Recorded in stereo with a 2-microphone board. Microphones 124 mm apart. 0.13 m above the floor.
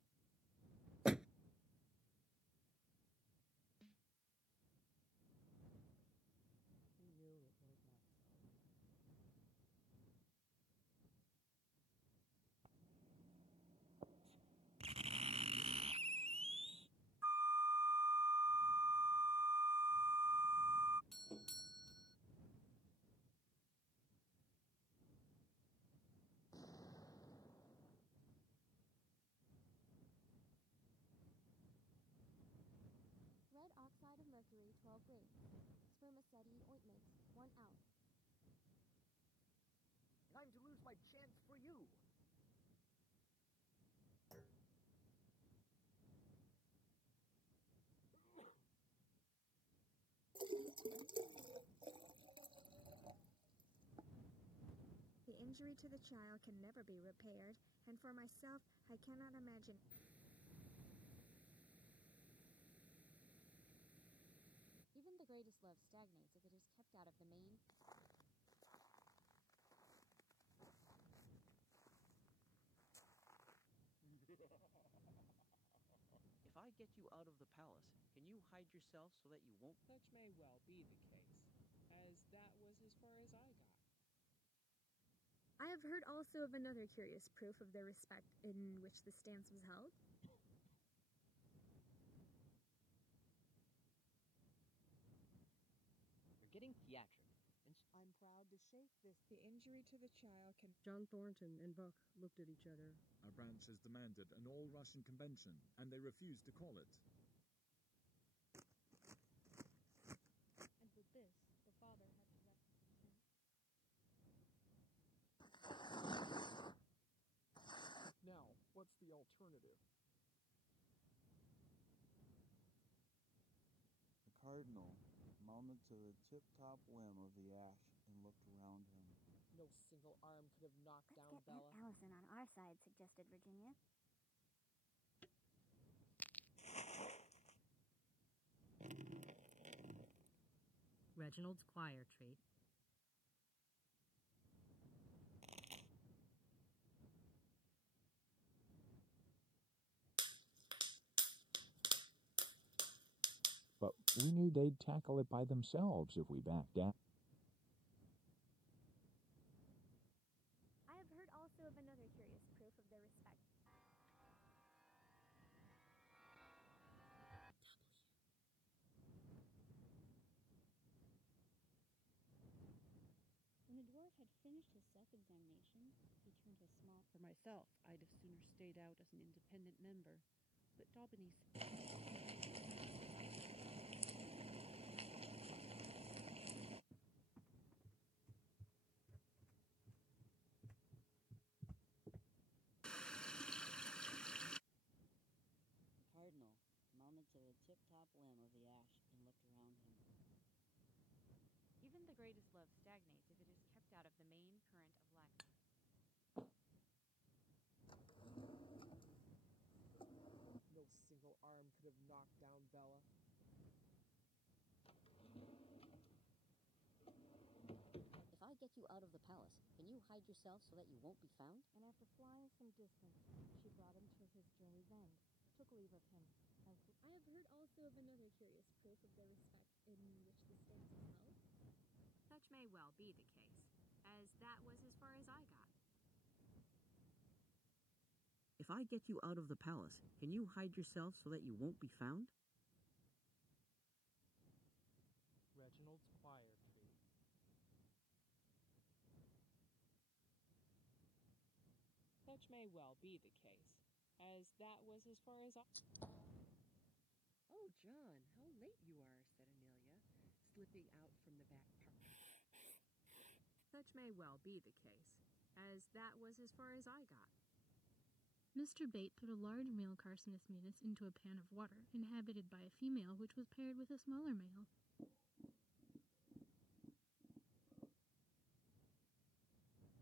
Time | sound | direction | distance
1.1 | a door slam | 5° right (ahead or behind) | ?
3.8 | a snare drum | 5° right (ahead or behind) | ?
7.0 | a man speaking | 25° left (ahead or behind) | ?
12.7 | writing | 55° right (ahead or behind) | ?
17.2 | a flute | 20° right (ahead or behind) | ?
21.1 | a doorbell | 5° left (ahead or behind) | ?
26.5 | an explosion | 30° left (ahead or behind) | ?
33.5 | a woman speaking | 35° right (ahead or behind) | ?
40.3 | a man speaking | 25° left (ahead or behind) | ?
44.3 | a clunk | centre (ahead or behind) | ?
48.1 | a sneeze | 65° left (ahead or behind) | ?
50.4 | a splash | 40° right (ahead or behind) | ?
55.3 | a woman speaking | 30° right (ahead or behind) | ?
59.9 | a hiss | 10° right (ahead or behind) | ?
65.0 | a woman speaking | 40° right (ahead or behind) | ?
67.7 | footsteps | 30° left (ahead or behind) | ?
74.0 | laughter | 85° left | ?
76.5 | a woman speaking | centre (ahead or behind) | ?
79.9 | a woman speaking | 50° left (ahead or behind) | ?
85.6 | a woman speaking | 25° left (ahead or behind) | ?
90.2 | a cough | 65° left (ahead or behind) | ?
96.4 | a man speaking | 55° left (ahead or behind) | ?
97.9 | a woman speaking | 70° left (ahead or behind) | ?
99.3 | a woman speaking | 50° right (ahead or behind) | ?
100.8 | a woman speaking | 5° left (ahead or behind) | ?
103.2 | a man speaking | 25° left (ahead or behind) | ?
108.5 | scissors | 20° right (ahead or behind) | ?
110.8 | a woman speaking | 75° left (ahead or behind) | ?
115.4 | tearing paper | 40° left (ahead or behind) | ?
118.2 | a woman speaking | 50° left (ahead or behind) | ?
124.3 | a man speaking | 60° right (ahead or behind) | ?
129.5 | a woman speaking | 45° left (ahead or behind) | ?
131.1 | a woman speaking | 15° left (ahead or behind) | ?
135.2 | a crack | 15° left (ahead or behind) | ?
136.6 | crumpling | 65° left (ahead or behind) | ?
138.8 | dripping | 80° right | ?
141.2 | a man speaking | 15° left (ahead or behind) | ?
145.4 | a pop | 65° right (ahead or behind) | ?
150.2 | a pop | 40° right (ahead or behind) | ?
153.8 | a man speaking | 45° right (ahead or behind) | ?
160.9 | a woman speaking | 15° right (ahead or behind) | ?
163.7 | a chime | 5° right (ahead or behind) | ?
167.6 | whispering | 45° right (ahead or behind) | ?
173.7 | a woman speaking | 65° right (ahead or behind) | ?
177.1 | a woman speaking | 10° right (ahead or behind) | ?
181.6 | frying | 55° right (ahead or behind) | ?
186.9 | a cupboard door | 5° right (ahead or behind) | ?
192.8 | a running tap | 10° left (ahead or behind) | ?
196.0 | a man speaking | 50° right (ahead or behind) | ?
201.8 | a woman speaking | 15° right (ahead or behind) | ?
205.4 | tapping | 5° right (ahead or behind) | ?
207.9 | a drawer | 45° left (ahead or behind) | ?
210.7 | a woman speaking | 80° right | ?
214.8 | a drawer | 50° left (ahead or behind) | ?
218.3 | a woman speaking | 40° right (ahead or behind) | ?
221.7 | a woman speaking | 45° right (ahead or behind) | ?
227.0 | a woman speaking | 45° right (ahead or behind) | ?
232.3 | a woman speaking | 15° right (ahead or behind) | ?
238.6 | a woman speaking | 20° right (ahead or behind) | ?
245.5 | a man speaking | 40° left (ahead or behind) | ?
252.3 | a woman speaking | 50° left (ahead or behind) | ?
255.7 | a gunshot | 15° left (ahead or behind) | ?
257.5 | a woman speaking | 10° right (ahead or behind) | ?
262.0 | writing | 75° right (ahead or behind) | ?
263.7 | a woman speaking | 25° right (ahead or behind) | ?
268.6 | a woman speaking | 5° right (ahead or behind) | ?
275.0 | tapping | centre (ahead or behind) | ?